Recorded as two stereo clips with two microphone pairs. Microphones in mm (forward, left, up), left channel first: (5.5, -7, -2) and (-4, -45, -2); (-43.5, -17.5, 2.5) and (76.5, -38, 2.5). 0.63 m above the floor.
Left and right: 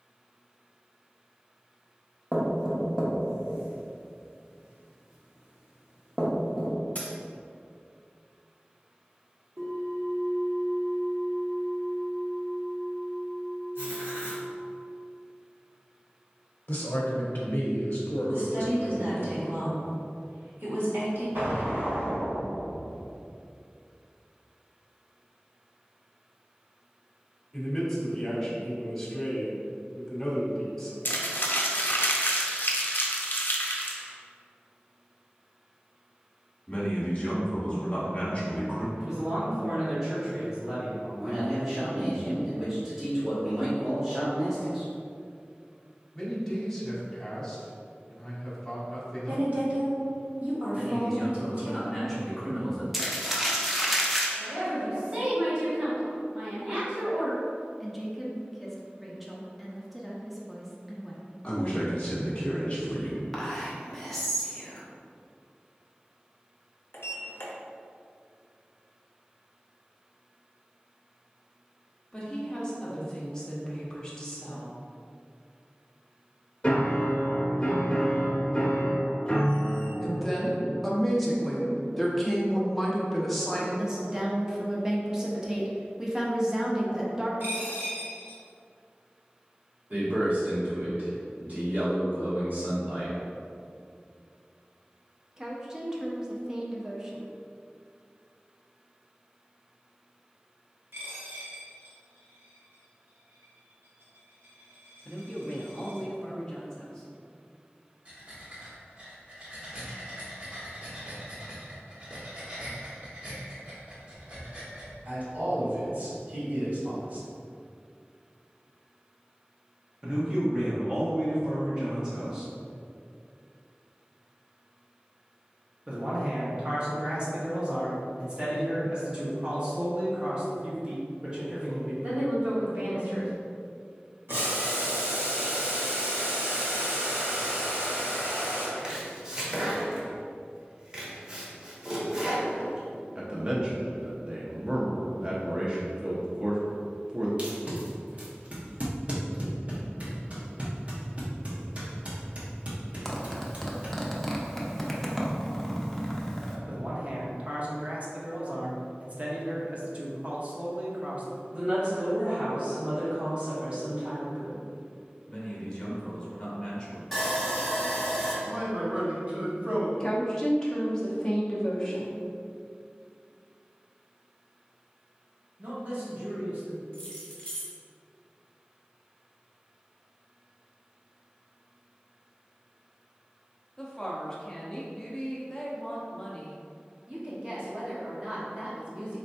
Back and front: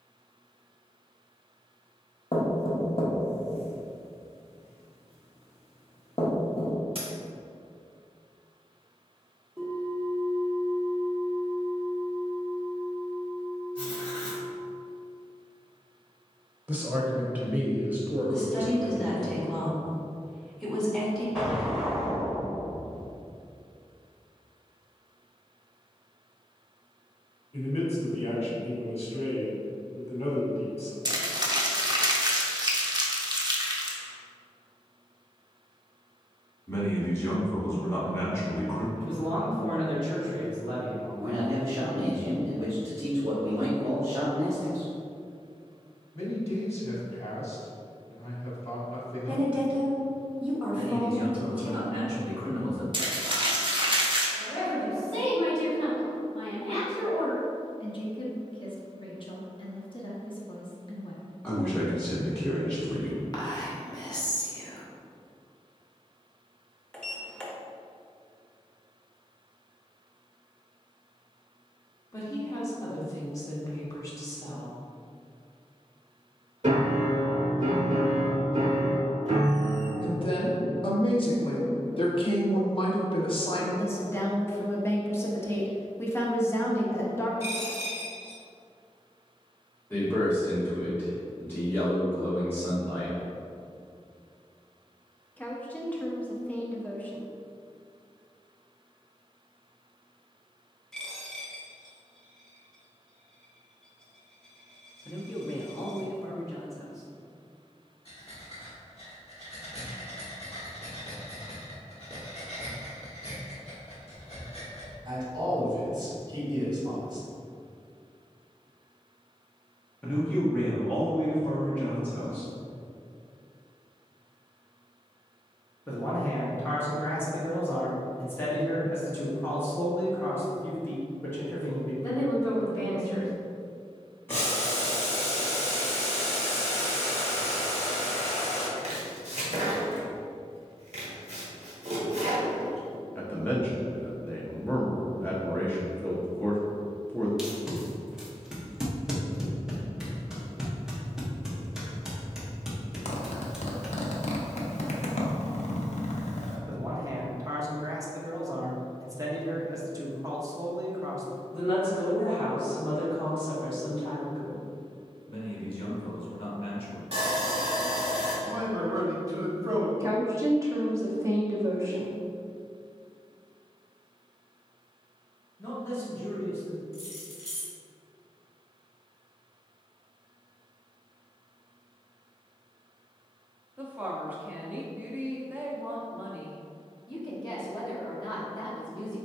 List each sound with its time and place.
2.3 s knocking: 165° right, 0.9 m
7.0 s a dropped coin: 25° left, 0.7 m
9.6 s a bell: 90° right, 1.6 m
13.8 s writing: 110° right, 2.0 m
16.7 s a man speaking: 55° left, 0.8 m
18.3 s a woman speaking: 100° right, 1.8 m
21.4 s an explosion: 100° right, 1.7 m
27.5 s a man speaking: 155° left, 1.3 m
31.1 s crumpling: 40° left, 0.5 m
36.7 s a man speaking: 115° left, 1.3 m
39.0 s a man speaking: 170° right, 1.3 m
41.2 s a man speaking: 35° right, 1.3 m
46.1 s a man speaking: 155° left, 1.2 m
49.3 s a woman speaking: 80° right, 1.3 m
50.7 s a man speaking: 5° right, 1.3 m
52.9 s crumpling: 20° right, 0.7 m
54.4 s a woman speaking: 165° right, 1.5 m
57.8 s a woman speaking: 170° left, 0.7 m
61.4 s a man speaking: 110° left, 0.8 m
63.3 s whispering: 155° left, 1.1 m
66.9 s a sliding door: 85° left, 0.6 m
72.1 s a woman speaking: 135° left, 1.0 m
76.6 s a piano: 10° left, 0.9 m
80.0 s a woman speaking: 165° left, 0.8 m
83.8 s a woman speaking: 150° right, 0.7 m
87.4 s a dropped coin: 80° right, 1.8 m
89.9 s a man speaking: 120° right, 1.8 m
95.4 s a woman speaking: 135° right, 0.6 m
100.9 s a dropped coin: 105° right, 1.0 m
105.0 s a man speaking: 130° left, 0.5 m
108.0 s breathing: 160° right, 1.1 m
115.0 s a man speaking: 60° right, 1.5 m
120.0 s a man speaking: 130° right, 1.1 m
125.9 s a man speaking: 135° right, 1.2 m
132.0 s a woman speaking: 135° right, 1.8 m
134.3 s boiling: 120° right, 1.7 m
138.8 s chopping: 35° right, 1.0 m
143.2 s a man speaking: 130° right, 0.7 m
147.4 s tape being pulled: 90° right, 0.9 m
153.1 s a zipper: 160° left, 0.6 m
156.7 s a man speaking: 60° right, 0.8 m
161.5 s a woman speaking: 160° right, 1.7 m
165.3 s a man speaking: 145° left, 1.2 m
167.1 s sawing: 20° right, 1.4 m
168.4 s a man speaking: 60° right, 1.1 m
170.0 s a woman speaking: 15° left, 0.6 m
175.6 s a man speaking: 125° right, 0.9 m
176.9 s keys jangling: 135° left, 1.3 m
183.8 s a woman speaking: 30° left, 0.7 m
187.1 s a woman speaking: 150° right, 1.3 m